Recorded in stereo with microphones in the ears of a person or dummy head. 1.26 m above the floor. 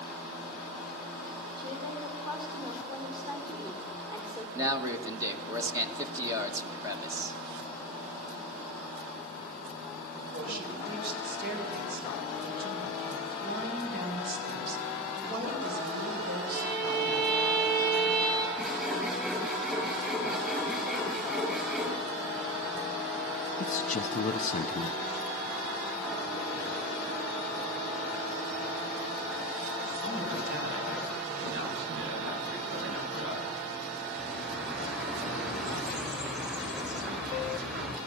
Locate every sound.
1.6 s a woman speaking: 30° right (ahead or behind), 4 m
4.5 s a man speaking: 20° right (ahead or behind), 1.9 m
10.2 s a woman speaking: 60° right (ahead or behind), 5 m
16.5 s a violin: 25° right (ahead or behind), 8.5 m
18.6 s sawing: 15° right (ahead or behind), 9 m
23.6 s a man speaking: 45° left (ahead or behind), 0.8 m
30.0 s a man speaking: 70° right (ahead or behind), 8 m
34.2 s a bird: 5° right (ahead or behind), 4.5 m